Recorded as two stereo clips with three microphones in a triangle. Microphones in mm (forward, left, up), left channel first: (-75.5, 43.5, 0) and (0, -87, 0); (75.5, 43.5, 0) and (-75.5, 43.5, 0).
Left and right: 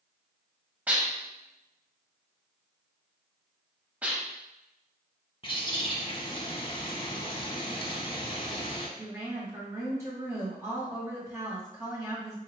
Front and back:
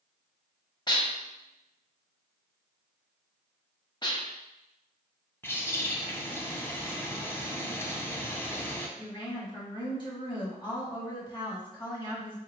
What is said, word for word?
He ran from room to room all over the palace, calling out his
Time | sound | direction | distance
0.9 | dishes clattering | 10° left | 0.8 m
5.4 | a bird | 75° left | 0.6 m
9.0 | a woman speaking | 5° right | 1.1 m